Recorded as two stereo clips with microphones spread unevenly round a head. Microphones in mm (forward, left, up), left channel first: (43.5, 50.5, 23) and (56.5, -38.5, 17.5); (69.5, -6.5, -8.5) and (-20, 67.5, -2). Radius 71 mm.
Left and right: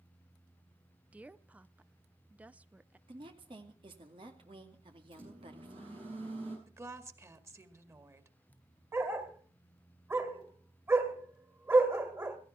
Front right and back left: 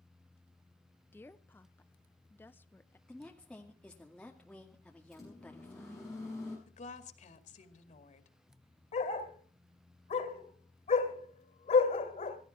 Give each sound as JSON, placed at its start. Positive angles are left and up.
{"t": 1.1, "sound": "a woman speaking", "azimuth_deg": -60, "distance_m": 0.6}
{"t": 3.1, "sound": "a woman speaking", "azimuth_deg": -120, "distance_m": 2.0}
{"t": 5.1, "sound": "a microwave", "azimuth_deg": -130, "distance_m": 6.0}
{"t": 6.7, "sound": "a woman speaking", "azimuth_deg": -25, "distance_m": 2.0}
{"t": 8.9, "sound": "a dog barking", "azimuth_deg": -20, "distance_m": 1.9}